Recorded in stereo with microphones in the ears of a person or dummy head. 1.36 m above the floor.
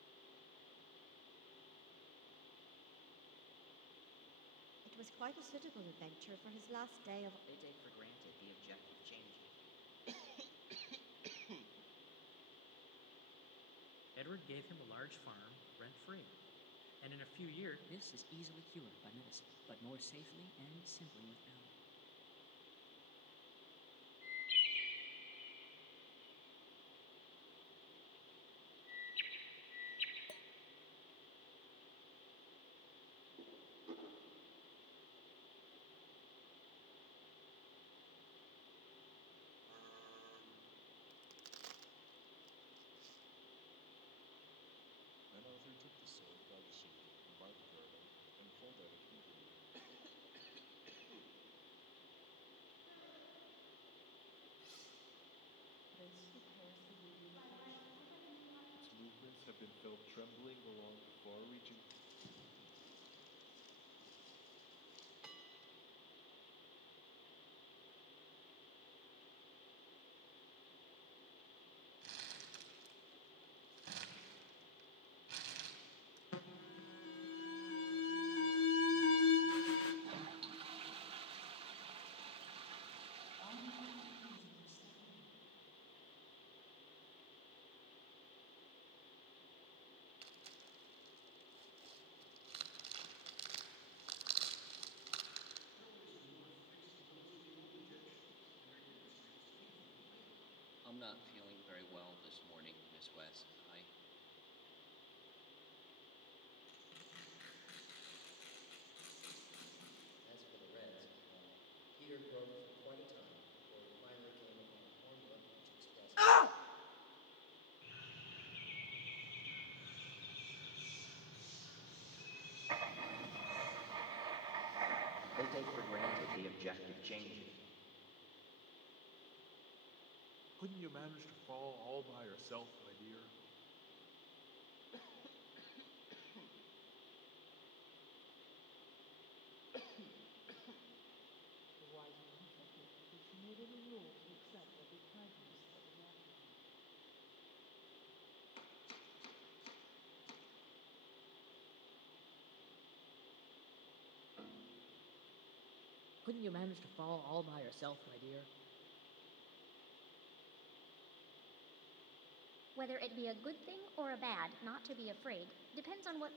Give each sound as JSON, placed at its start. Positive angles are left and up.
{"t": 4.8, "sound": "a woman speaking", "side_deg": -45, "distance_m": 1.1}
{"t": 7.5, "sound": "a man speaking", "side_deg": 85, "distance_m": 1.9}
{"t": 10.1, "sound": "a cough", "side_deg": -35, "distance_m": 1.0}
{"t": 14.2, "sound": "a man speaking", "side_deg": 75, "distance_m": 1.0}
{"t": 17.9, "sound": "a man speaking", "side_deg": 15, "distance_m": 1.1}
{"t": 24.2, "sound": "a bird", "side_deg": 40, "distance_m": 2.5}
{"t": 30.3, "sound": "a clink", "side_deg": 35, "distance_m": 0.7}
{"t": 33.4, "sound": "dishes clattering", "side_deg": -25, "distance_m": 9.0}
{"t": 39.7, "sound": "typing on a keyboard", "side_deg": -70, "distance_m": 4.0}
{"t": 41.1, "sound": "a crack", "side_deg": -80, "distance_m": 0.9}
{"t": 45.3, "sound": "a man speaking", "side_deg": -35, "distance_m": 1.9}
{"t": 49.7, "sound": "a cough", "side_deg": -10, "distance_m": 4.0}
{"t": 52.9, "sound": "a child speaking", "side_deg": 70, "distance_m": 7.0}
{"t": 54.6, "sound": "cutlery clinking", "side_deg": 80, "distance_m": 9.0}
{"t": 55.9, "sound": "a woman speaking", "side_deg": 15, "distance_m": 2.5}
{"t": 57.4, "sound": "a woman speaking", "side_deg": 80, "distance_m": 7.5}
{"t": 58.8, "sound": "a man speaking", "side_deg": 40, "distance_m": 1.4}
{"t": 61.9, "sound": "a drawer", "side_deg": 60, "distance_m": 5.0}
{"t": 65.2, "sound": "a bell", "side_deg": -5, "distance_m": 1.7}
{"t": 72.0, "sound": "crumpling", "side_deg": -70, "distance_m": 3.0}
{"t": 76.3, "sound": "an alarm", "side_deg": 75, "distance_m": 1.6}
{"t": 80.0, "sound": "a toilet flushing", "side_deg": -35, "distance_m": 0.6}
{"t": 83.4, "sound": "a woman speaking", "side_deg": 15, "distance_m": 8.5}
{"t": 90.2, "sound": "tearing paper", "side_deg": -35, "distance_m": 2.5}
{"t": 95.8, "sound": "a man speaking", "side_deg": 70, "distance_m": 8.5}
{"t": 100.8, "sound": "a man speaking", "side_deg": 5, "distance_m": 2.5}
{"t": 106.7, "sound": "tearing paper", "side_deg": 75, "distance_m": 4.5}
{"t": 110.2, "sound": "a man speaking", "side_deg": 60, "distance_m": 5.0}
{"t": 116.2, "sound": "a shout", "side_deg": 75, "distance_m": 0.6}
{"t": 117.8, "sound": "a bird", "side_deg": 60, "distance_m": 6.5}
{"t": 122.7, "sound": "writing", "side_deg": -25, "distance_m": 1.5}
{"t": 125.4, "sound": "a man speaking", "side_deg": 10, "distance_m": 2.5}
{"t": 130.6, "sound": "a man speaking", "side_deg": -15, "distance_m": 1.3}
{"t": 134.9, "sound": "a cough", "side_deg": 20, "distance_m": 1.5}
{"t": 141.8, "sound": "a woman speaking", "side_deg": 20, "distance_m": 1.9}
{"t": 148.6, "sound": "chopping", "side_deg": 40, "distance_m": 2.5}
{"t": 154.4, "sound": "a piano", "side_deg": -15, "distance_m": 2.5}
{"t": 156.2, "sound": "a man speaking", "side_deg": -60, "distance_m": 0.6}
{"t": 162.8, "sound": "a woman speaking", "side_deg": -20, "distance_m": 0.7}